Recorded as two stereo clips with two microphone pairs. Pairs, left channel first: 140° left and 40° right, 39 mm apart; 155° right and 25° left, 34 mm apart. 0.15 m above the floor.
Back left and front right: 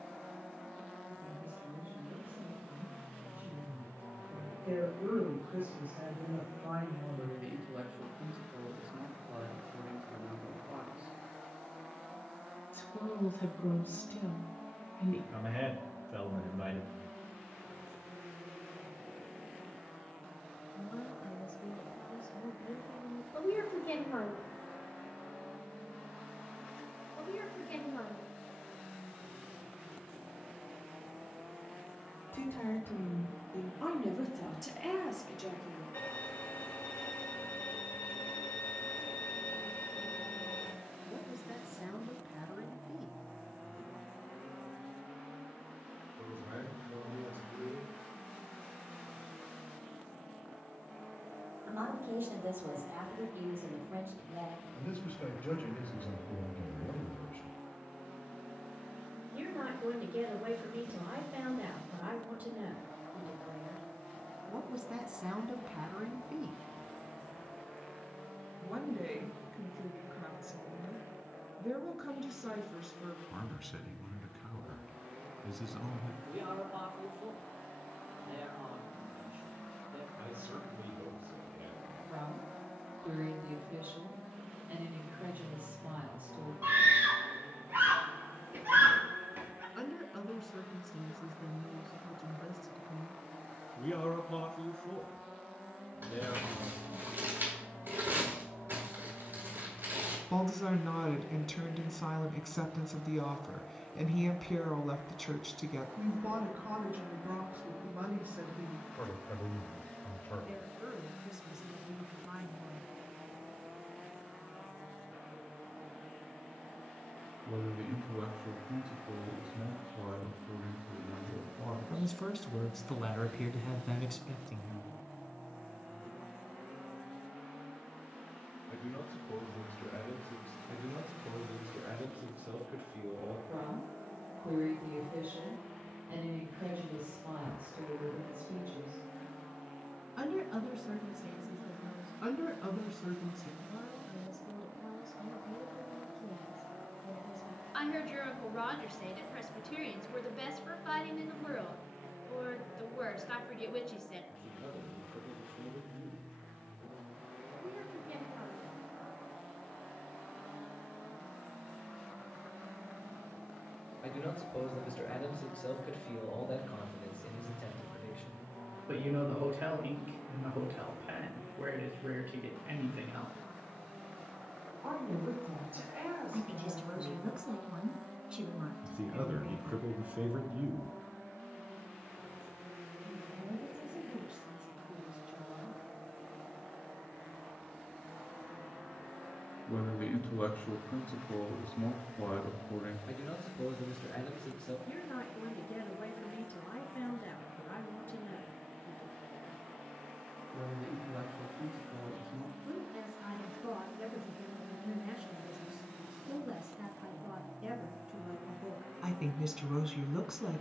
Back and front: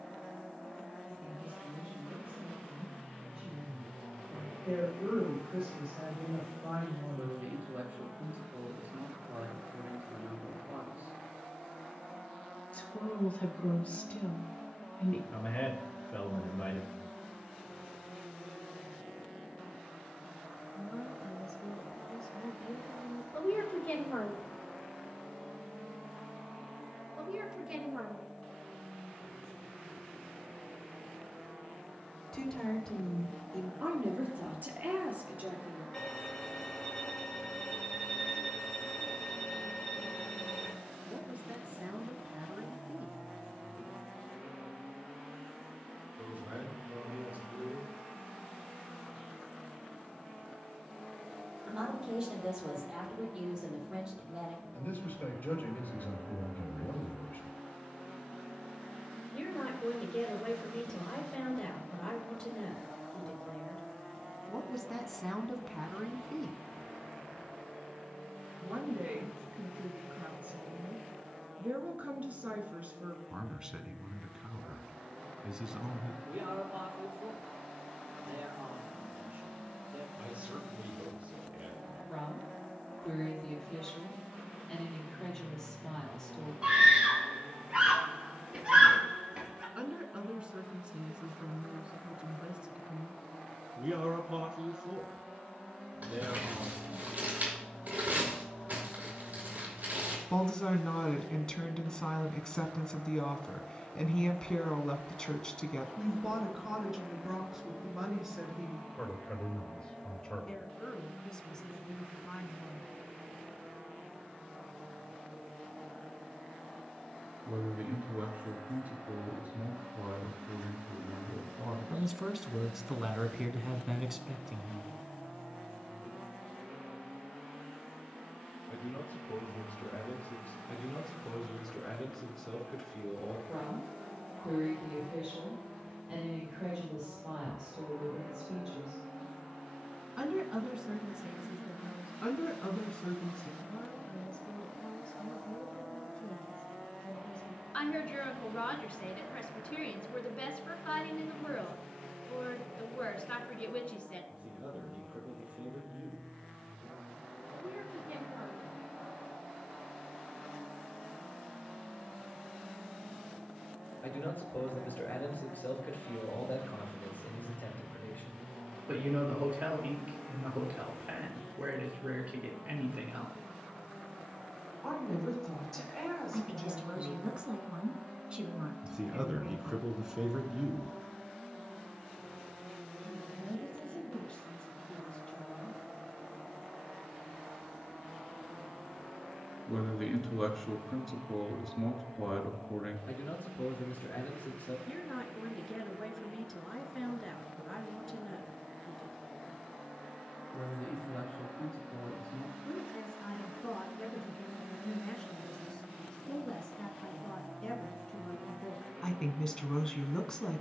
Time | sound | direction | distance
1.0 | a woman speaking | 35° right | 6 m
4.6 | a woman speaking | 45° right | 5 m
7.1 | a man speaking | 15° left | 3 m
12.7 | a woman speaking | 165° left | 2.5 m
15.3 | a man speaking | 105° right | 3 m
20.8 | a woman speaking | 130° left | 2 m
23.3 | a woman speaking | 155° left | 3.5 m
27.2 | a woman speaking | 90° left | 3 m
32.3 | a woman speaking | 130° left | 3.5 m
33.8 | a woman speaking | 55° left | 3 m
35.9 | a violin | 130° left | 2.5 m
41.1 | a woman speaking | 40° left | 1.7 m
46.2 | a man speaking | 15° right | 6 m
51.7 | a woman speaking | 40° right | 4.5 m
54.7 | a man speaking | 170° left | 4 m
59.3 | a woman speaking | 85° right | 4.5 m
64.5 | a woman speaking | 65° right | 1.1 m
68.6 | a woman speaking | 40° left | 2 m
73.3 | a man speaking | 60° left | 1.1 m
76.2 | a man speaking | straight ahead | 3.5 m
80.2 | a man speaking | 20° right | 4 m
82.1 | a woman speaking | 80° right | 4.5 m
86.6 | a scream | 30° right | 3 m
89.8 | a woman speaking | 60° left | 1.4 m
93.8 | a man speaking | 80° left | 1.6 m
96.0 | crumpling | 10° right | 5.5 m
100.3 | a woman speaking | 155° right | 1.1 m
106.0 | a woman speaking | 50° right | 2.5 m
109.0 | a man speaking | 140° left | 3.5 m
110.5 | a woman speaking | 100° right | 1.2 m
117.5 | a man speaking | 20° left | 2.5 m
121.9 | a man speaking | 80° left | 1.1 m
128.7 | a man speaking | 170° left | 3 m
130.7 | a man speaking | 70° right | 3.5 m
133.5 | a woman speaking | 45° right | 4.5 m
140.2 | a woman speaking | 25° left | 1.6 m
142.2 | a woman speaking | 150° right | 1.1 m
143.6 | a woman speaking | 150° right | 1.4 m
147.7 | a woman speaking | 155° right | 1.4 m
154.3 | a man speaking | 20° right | 3 m
157.5 | a woman speaking | straight ahead | 4 m
164.0 | a man speaking | 175° right | 3.5 m
168.9 | a man speaking | 15° right | 3.5 m
174.8 | a woman speaking | 75° right | 6 m
176.3 | a woman speaking | 5° left | 1.7 m
178.8 | a man speaking | 30° right | 1.4 m
183.0 | a woman speaking | 95° right | 4 m
189.7 | a man speaking | 120° left | 2.5 m
193.1 | a man speaking | 170° right | 2.5 m
194.9 | a woman speaking | 120° left | 2.5 m
200.5 | a man speaking | 90° right | 2.5 m
202.7 | a woman speaking | 95° right | 1.4 m
209.0 | a woman speaking | 105° right | 1.1 m